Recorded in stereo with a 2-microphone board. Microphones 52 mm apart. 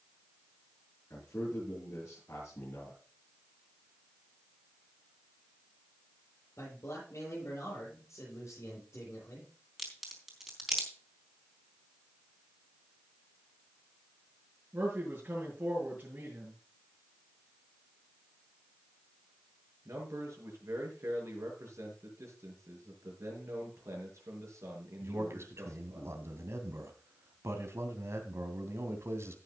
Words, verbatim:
And further than this, ask me not. By blackmailing Bernard, said Lucy indignantly. Murphy was coming forward to meet him. Numbers which very fairly represent the distances of the then known planets from the Sun in York is between London and Edinburgh. But if London and Edinburgh were the only places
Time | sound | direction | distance
1.1 | a man speaking | 65° left (ahead or behind) | 7.5 m
6.6 | a man speaking | 70° left (ahead or behind) | 8 m
9.8 | a crack | 10° right (ahead or behind) | 3.5 m
14.7 | a man speaking | 40° right (ahead or behind) | 6.5 m
19.9 | a man speaking | 65° right (ahead or behind) | 6 m
25.0 | a man speaking | 60° right (ahead or behind) | 2.5 m